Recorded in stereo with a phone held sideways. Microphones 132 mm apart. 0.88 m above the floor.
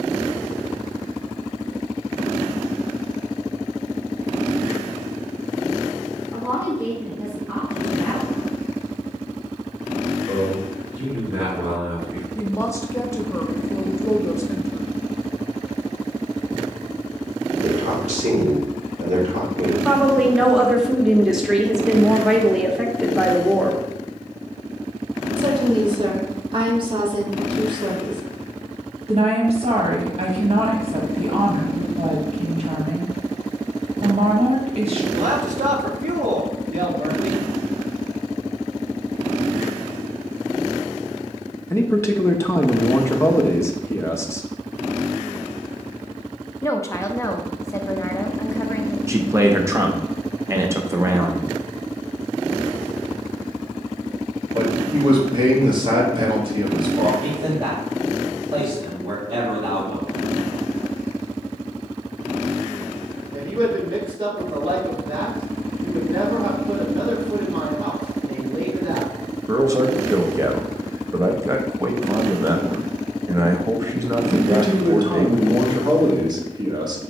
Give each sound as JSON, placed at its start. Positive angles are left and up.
{"t": 6.3, "sound": "a woman speaking", "side_deg": -15, "distance_m": 1.0}
{"t": 10.3, "sound": "a man speaking", "side_deg": -15, "distance_m": 2.5}
{"t": 12.3, "sound": "a woman speaking", "side_deg": 20, "distance_m": 0.7}
{"t": 17.6, "sound": "a man speaking", "side_deg": -60, "distance_m": 2.0}
{"t": 19.9, "sound": "a woman speaking", "side_deg": -5, "distance_m": 0.7}
{"t": 25.4, "sound": "a woman speaking", "side_deg": -40, "distance_m": 1.1}
{"t": 29.1, "sound": "a woman speaking", "side_deg": -50, "distance_m": 1.3}
{"t": 35.1, "sound": "a man speaking", "side_deg": -70, "distance_m": 1.0}
{"t": 41.7, "sound": "a man speaking", "side_deg": 20, "distance_m": 0.7}
{"t": 46.6, "sound": "a woman speaking", "side_deg": 20, "distance_m": 0.5}
{"t": 49.1, "sound": "a man speaking", "side_deg": -20, "distance_m": 0.6}
{"t": 54.5, "sound": "a man speaking", "side_deg": -40, "distance_m": 1.4}
{"t": 57.2, "sound": "a man speaking", "side_deg": -45, "distance_m": 1.6}
{"t": 63.3, "sound": "a man speaking", "side_deg": -40, "distance_m": 2.5}
{"t": 69.5, "sound": "a man speaking", "side_deg": -25, "distance_m": 0.7}
{"t": 74.3, "sound": "a man speaking", "side_deg": -30, "distance_m": 1.1}